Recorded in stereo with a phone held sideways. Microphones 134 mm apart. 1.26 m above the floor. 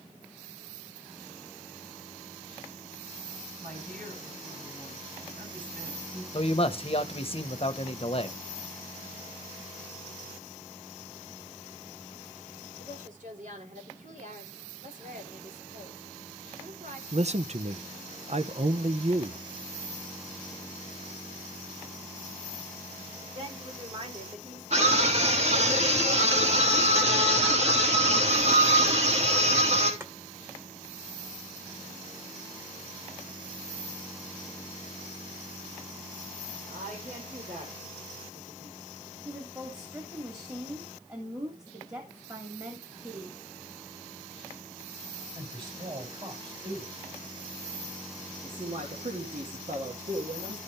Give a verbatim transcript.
My dear, understand. Oh, you must. He ought to be seen without any delay. Delicious Josiana had a peculiarity, less rare than it is supposed. Listen to me. I've only you. Then he was reminded that he was... I can't do that. He was both stricken with shame and moved to the depths by immense pity. And for small cost, too. You seem like a pretty decent fellow, too, you know?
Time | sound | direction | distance
3.6 | a woman speaking | 70° right (ahead or behind) | 8 m
6.3 | a man speaking | 45° left (ahead or behind) | 1.2 m
12.8 | a woman speaking | 70° right (ahead or behind) | 4 m
17.1 | a man speaking | 55° right (ahead or behind) | 0.9 m
23.3 | a woman speaking | 45° right (ahead or behind) | 4.5 m
24.7 | a scream | 55° right (ahead or behind) | 3 m
30.0 | chopping | 15° right (ahead or behind) | 1.8 m
36.6 | a woman speaking | 60° right (ahead or behind) | 4 m
39.2 | a woman speaking | 25° right (ahead or behind) | 3 m
45.4 | a man speaking | 40° right (ahead or behind) | 6.5 m
48.4 | a man speaking | 70° right (ahead or behind) | 2.5 m